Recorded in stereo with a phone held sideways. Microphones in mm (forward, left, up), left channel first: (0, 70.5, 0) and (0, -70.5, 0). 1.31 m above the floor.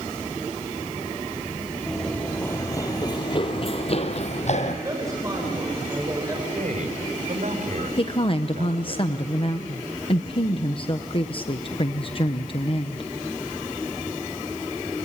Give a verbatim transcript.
He climbed upon the summit of the mountain and pained himself grievously to bring his journey to an end.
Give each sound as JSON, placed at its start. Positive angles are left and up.
{"t": 1.9, "sound": "running footsteps", "side_deg": 0, "distance_m": 2.0}
{"t": 4.8, "sound": "a woman speaking", "side_deg": -25, "distance_m": 5.5}
{"t": 6.5, "sound": "a man speaking", "side_deg": -60, "distance_m": 5.5}
{"t": 8.0, "sound": "a woman speaking", "side_deg": 40, "distance_m": 1.0}